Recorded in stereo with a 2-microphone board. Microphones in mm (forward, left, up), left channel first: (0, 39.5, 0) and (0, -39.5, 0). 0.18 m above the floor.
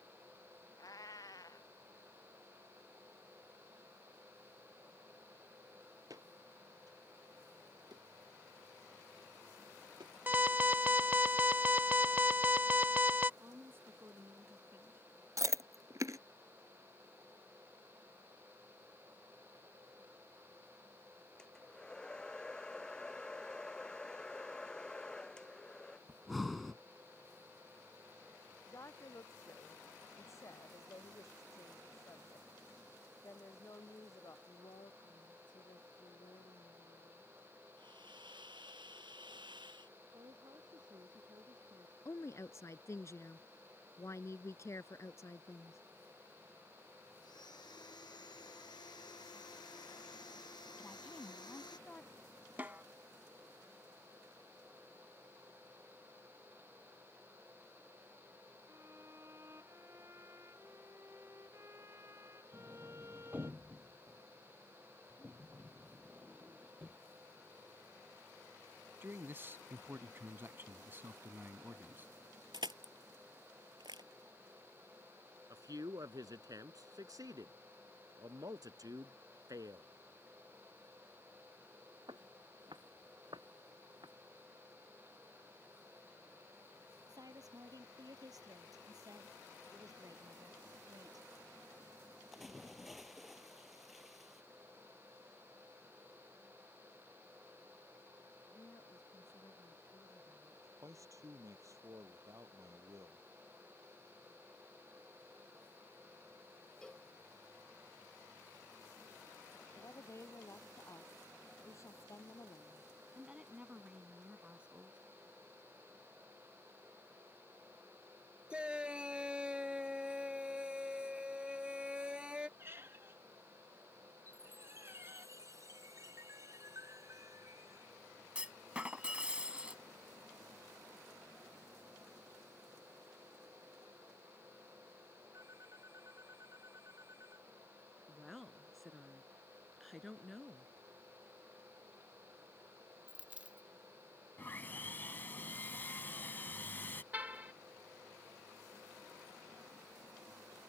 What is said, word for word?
Doctor looked straight and said, as though he wished to change the subject, "Then there's no news about welcome to the Floridian world." Only cautious news to tell the truth. Only outside things, you know. Why need we care for outside things? During this important transaction of the self-denying organs, a few of his attempts succeeded. A multitude failed. Cyrus Morgan cleared his throat and said, "It was great, Mother, great." Twice two makes four without my will. Whatever days are left to us, we shall spend them alone. And that it never rain in your household. Well, said I, I don't know.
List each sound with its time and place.
0.8 s a cat meowing: 50° left (ahead or behind)
6.1 s footsteps: 50° right (ahead or behind); by 10.2 s 70° right (ahead or behind)
10.3 s an alarm: 25° right (ahead or behind)
13.4 s a woman speaking: 30° right (ahead or behind)
15.4 s chewing: 50° right (ahead or behind)
21.4 s a hair dryer: 10° left (ahead or behind)
26.1 s breathing: centre (ahead or behind)
28.7 s a woman speaking: 40° left (ahead or behind)
34.5 s a woman speaking: 75° left (ahead or behind)
37.8 s a hiss: 80° right
40.1 s a woman speaking: 70° right (ahead or behind)
42.0 s a woman speaking: 40° left (ahead or behind)
47.2 s a blender: 65° left (ahead or behind)
50.8 s a woman speaking: 15° left (ahead or behind)
52.6 s a snare drum: 25° right (ahead or behind)
58.7 s a violin: 35° right (ahead or behind)
62.5 s a sliding door: 20° right (ahead or behind)
69.0 s a man speaking: 30° right (ahead or behind)
72.5 s crushing: 80° right
75.5 s a man speaking: 55° right (ahead or behind)
82.1 s footsteps: 80° right; by 84.1 s 75° right (ahead or behind)
87.1 s a woman speaking: 50° right (ahead or behind)
92.3 s a splash: centre (ahead or behind)
98.5 s a woman speaking: 50° left (ahead or behind)
100.8 s a man speaking: 45° right (ahead or behind)
106.8 s a cowbell: 10° left (ahead or behind)
109.8 s a woman speaking: 40° left (ahead or behind)
113.2 s a woman speaking: 15° right (ahead or behind)
118.5 s a shout: 15° right (ahead or behind)
122.6 s a squeak: 30° right (ahead or behind)
124.3 s a chime: 45° right (ahead or behind)
128.3 s a clunk: 15° right (ahead or behind)
135.3 s a phone ringing: 45° right (ahead or behind)
138.1 s a woman speaking: centre (ahead or behind)
143.1 s a dropped coin: 15° right (ahead or behind)
144.4 s sawing: 25° left (ahead or behind)
147.1 s a car horn: 20° right (ahead or behind)